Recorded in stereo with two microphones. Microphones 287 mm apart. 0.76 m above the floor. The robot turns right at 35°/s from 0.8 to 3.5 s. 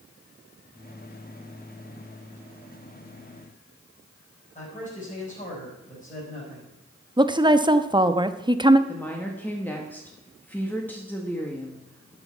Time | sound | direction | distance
4.5 | a man speaking | 25° left (ahead or behind) | 4.5 m
7.2 | a woman speaking | 15° right (ahead or behind) | 0.7 m
8.9 | a woman speaking | 5° left (ahead or behind) | 1.3 m